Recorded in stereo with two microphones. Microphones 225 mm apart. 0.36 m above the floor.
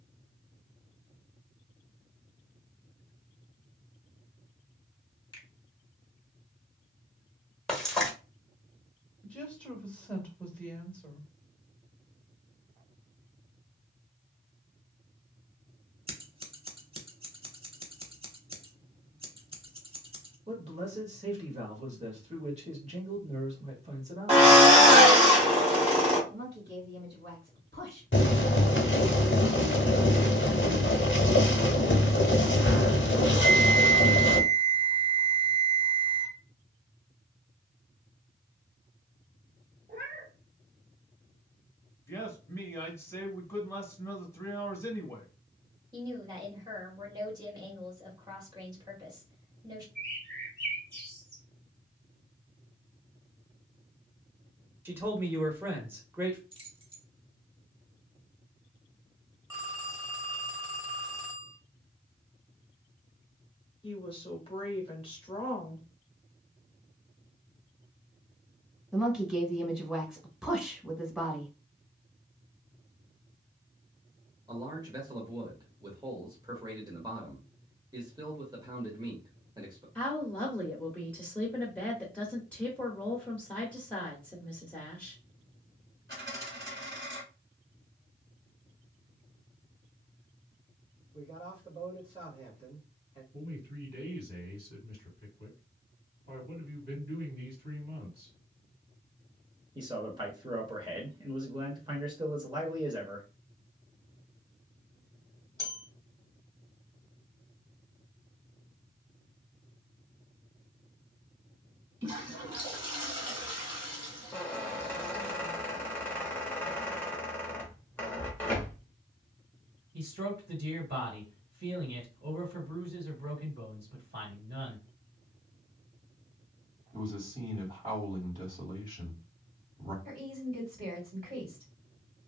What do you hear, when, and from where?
5.3 s a finger snap: 20° left (ahead or behind), 0.8 m
7.7 s frying: centre (ahead or behind), 1.1 m
9.2 s a woman speaking: 5° left (ahead or behind), 1.0 m
16.1 s scissors: 25° right (ahead or behind), 0.6 m
20.5 s a man speaking: 30° right (ahead or behind), 1.2 m
24.3 s a drill: 30° right (ahead or behind), 1.5 m
26.3 s a woman speaking: 55° right (ahead or behind), 1.9 m
28.1 s boiling: 60° left (ahead or behind), 0.7 m
33.4 s a flute: 45° right (ahead or behind), 1.9 m
39.9 s a cat meowing: 45° right (ahead or behind), 0.6 m
42.1 s a man speaking: 15° left (ahead or behind), 1.1 m
45.9 s a woman speaking: 20° right (ahead or behind), 1.5 m
50.0 s a bird: 50° right (ahead or behind), 1.8 m
54.9 s a man speaking: 10° right (ahead or behind), 0.9 m
56.5 s keys jangling: 25° right (ahead or behind), 0.7 m
59.5 s a phone ringing: 15° right (ahead or behind), 1.1 m
63.8 s a woman speaking: 25° left (ahead or behind), 1.1 m
68.9 s a woman speaking: 5° right (ahead or behind), 1.2 m
74.5 s a man speaking: 20° right (ahead or behind), 0.9 m
80.0 s a woman speaking: 5° left (ahead or behind), 0.8 m
86.1 s a dropped coin: 65° right (ahead or behind), 1.5 m
91.1 s a man speaking: 25° right (ahead or behind), 1.6 m
93.3 s a man speaking: 50° right (ahead or behind), 2 m
99.8 s a man speaking: 20° right (ahead or behind), 0.9 m
105.6 s a bell: 15° right (ahead or behind), 1.9 m
112.0 s a toilet flushing: 25° right (ahead or behind), 1.4 m
114.3 s a squeak: 10° left (ahead or behind), 0.9 m
119.9 s a man speaking: 50° right (ahead or behind), 2 m
126.9 s a man speaking: 35° right (ahead or behind), 2 m
130.1 s a woman speaking: 50° right (ahead or behind), 2 m